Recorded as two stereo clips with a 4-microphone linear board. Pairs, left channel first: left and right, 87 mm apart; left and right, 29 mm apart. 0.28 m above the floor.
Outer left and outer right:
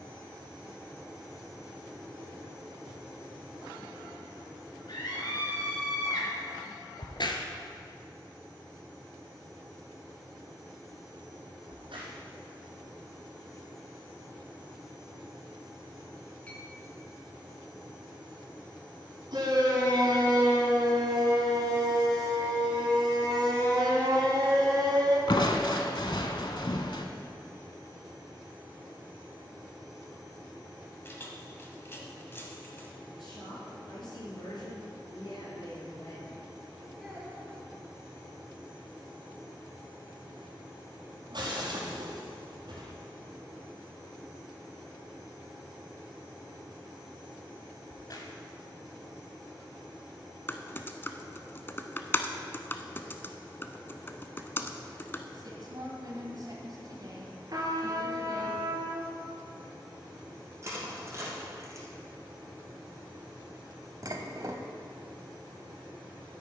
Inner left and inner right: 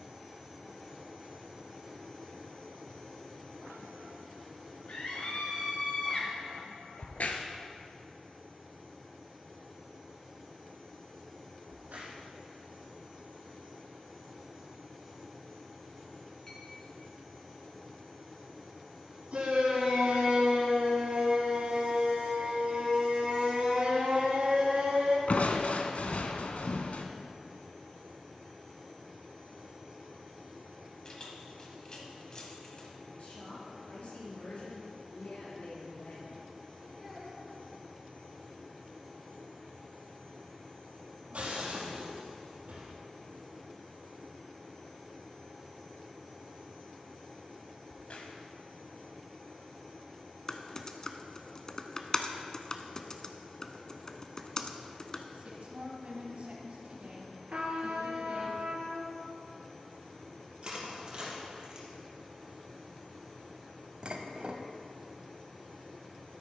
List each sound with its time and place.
4.9 s a scream: 60° left (ahead or behind), 4 m
7.0 s a crack: 65° left (ahead or behind), 1.1 m
11.7 s a crack: 85° right, 3.5 m
16.5 s a clink: 15° left (ahead or behind), 2.5 m
19.3 s a shout: 60° right (ahead or behind), 3 m
25.3 s crushing: 65° left (ahead or behind), 0.9 m
31.1 s keys jangling: 30° left (ahead or behind), 1.4 m
33.1 s a woman speaking: 55° left (ahead or behind), 4.5 m
37.0 s a child speaking: 15° right (ahead or behind), 3 m
41.3 s breaking glass: 65° right (ahead or behind), 2.5 m
47.9 s a crack: 50° left (ahead or behind), 1.2 m
50.5 s typing on a keyboard: 30° left (ahead or behind), 0.7 m
55.3 s a woman speaking: 55° right (ahead or behind), 2 m
57.5 s a trumpet: 50° right (ahead or behind), 1.9 m
60.6 s crushing: 30° right (ahead or behind), 2.5 m
64.0 s dishes clattering: 45° right (ahead or behind), 0.8 m